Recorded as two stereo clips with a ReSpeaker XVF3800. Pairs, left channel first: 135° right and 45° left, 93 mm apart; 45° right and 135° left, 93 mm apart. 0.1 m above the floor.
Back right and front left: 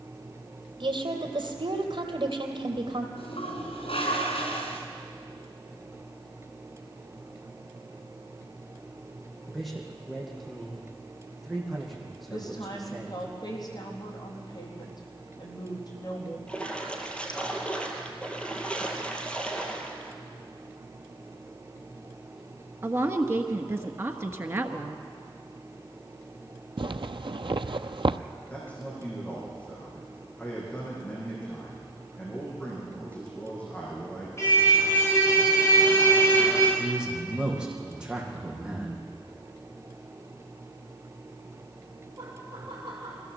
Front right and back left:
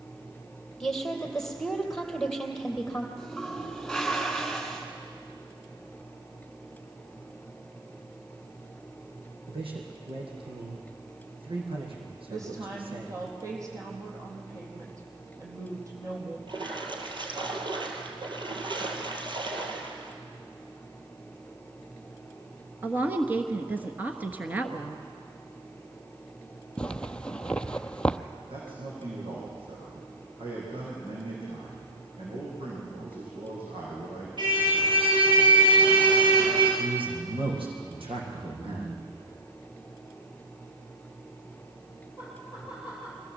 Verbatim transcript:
Be assured that the spirit of contradiction can be conquered. The bishop read to me three punishments. This time he fell face downward on the pavement and moved no more. A long engagement doesn't often turn out well. That's nothing at all, sir. I have done it many a time, and old Brigham knows as well as I what I do. He is a most intractable man.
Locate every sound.
0.8 s a woman speaking: 40° left, 2.5 m
3.2 s a toilet flushing: 135° right, 5 m
9.5 s a man speaking: 135° left, 4 m
12.3 s a woman speaking: 175° right, 4 m
16.5 s a splash: 150° left, 2.5 m
22.8 s a woman speaking: 80° left, 1.4 m
26.8 s a zipper: 35° left, 0.7 m
28.5 s a man speaking: 150° left, 6 m
34.4 s a car horn: 165° left, 8 m
36.8 s a man speaking: 125° left, 5.5 m
42.2 s laughter: 80° left, 2.5 m